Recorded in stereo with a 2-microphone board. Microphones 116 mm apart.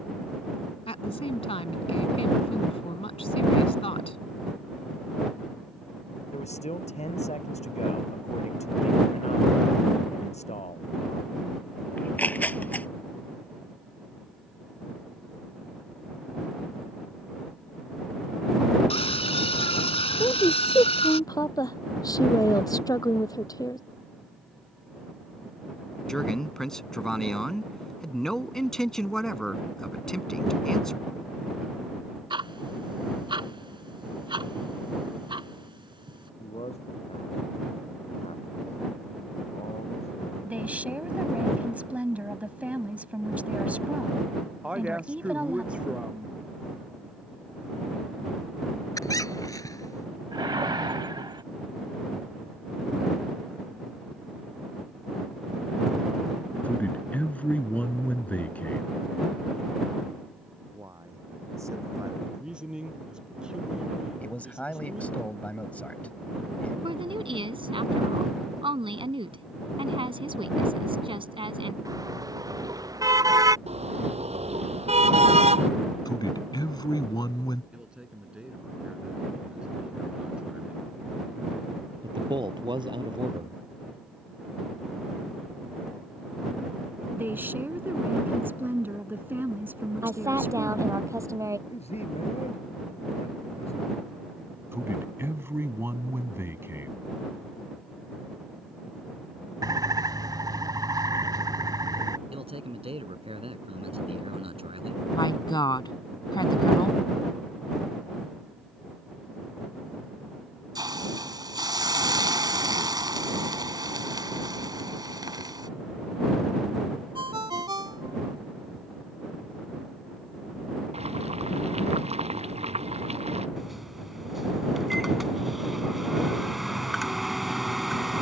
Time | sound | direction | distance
0.9 | a woman speaking | 60° left (ahead or behind) | ?
6.3 | a man speaking | 85° left | ?
12.0 | tearing paper | 15° left (ahead or behind) | ?
18.9 | a scream | 60° left (ahead or behind) | ?
20.2 | a woman speaking | 35° left (ahead or behind) | ?
26.1 | a man speaking | 5° left (ahead or behind) | ?
32.3 | ticking | 45° right (ahead or behind) | ?
36.4 | a man speaking | 70° left (ahead or behind) | ?
40.4 | a woman speaking | 15° right (ahead or behind) | ?
44.6 | a woman speaking | 10° right (ahead or behind) | ?
49.0 | a squeak | 30° left (ahead or behind) | ?
50.3 | a whoosh | 40° right (ahead or behind) | ?
56.6 | a man speaking | 15° left (ahead or behind) | ?
60.7 | a man speaking | 25° right (ahead or behind) | ?
62.2 | a man speaking | 10° right (ahead or behind) | ?
64.2 | a man speaking | 15° left (ahead or behind) | ?
66.8 | a woman speaking | 50° right (ahead or behind) | ?
71.8 | a car horn | 35° right (ahead or behind) | ?
73.7 | a car horn | 75° right (ahead or behind) | ?
76.0 | a man speaking | 40° left (ahead or behind) | ?
77.7 | a man speaking | 10° right (ahead or behind) | ?
82.0 | a man speaking | 45° right (ahead or behind) | ?
87.1 | a woman speaking | 20° right (ahead or behind) | ?
90.0 | a woman speaking | 30° right (ahead or behind) | ?
91.7 | a man speaking | 75° left (ahead or behind) | ?
94.7 | a man speaking | 25° right (ahead or behind) | ?
99.6 | a bird | 35° right (ahead or behind) | ?
102.3 | a man speaking | 60° right (ahead or behind) | ?
105.2 | a woman speaking | 40° left (ahead or behind) | ?
110.8 | a hiss | 40° right (ahead or behind) | ?
117.2 | a ringtone | 40° right (ahead or behind) | ?
120.9 | boiling | 70° right (ahead or behind) | ?
123.6 | a microwave | centre (ahead or behind) | ?